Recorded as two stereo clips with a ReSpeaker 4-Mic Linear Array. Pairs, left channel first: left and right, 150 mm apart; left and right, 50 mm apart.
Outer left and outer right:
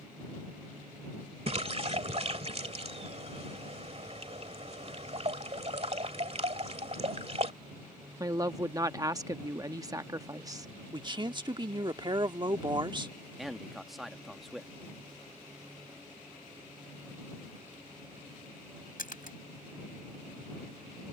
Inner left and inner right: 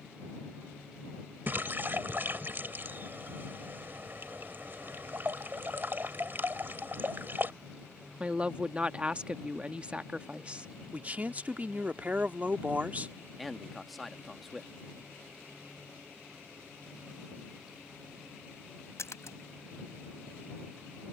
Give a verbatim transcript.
My love would not ask of you any sacrifice. We chanced to be near a pair of low bars. Andy caught sight of Tom Swift.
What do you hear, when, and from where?
1.5 s a splash: 45° right (ahead or behind)
8.2 s a woman speaking: 25° right (ahead or behind)
10.9 s a man speaking: 30° right (ahead or behind)
13.4 s a man speaking: centre (ahead or behind)
19.0 s a splash: 70° left (ahead or behind)